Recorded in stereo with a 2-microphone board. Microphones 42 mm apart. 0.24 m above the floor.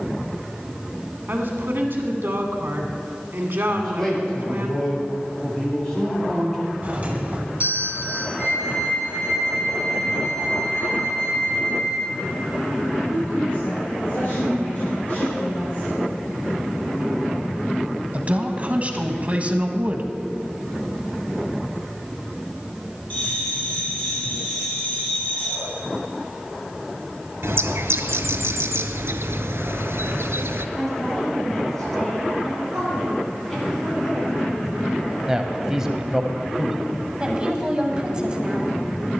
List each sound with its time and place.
1.3 s a woman speaking: 55° right (ahead or behind), 2.0 m
3.7 s a man speaking: 5° left (ahead or behind), 5 m
6.8 s a doorbell: 30° right (ahead or behind), 2 m
8.4 s a flute: 35° left (ahead or behind), 3 m
13.1 s a woman speaking: 45° left (ahead or behind), 3.5 m
18.1 s a man speaking: 35° right (ahead or behind), 1.3 m
23.1 s a bell: 35° left (ahead or behind), 2.5 m
27.4 s a bird: 85° right, 0.7 m
30.8 s a woman speaking: 5° left (ahead or behind), 5.5 m
35.3 s a man speaking: 10° right (ahead or behind), 1.1 m
37.2 s a woman speaking: 20° right (ahead or behind), 1.7 m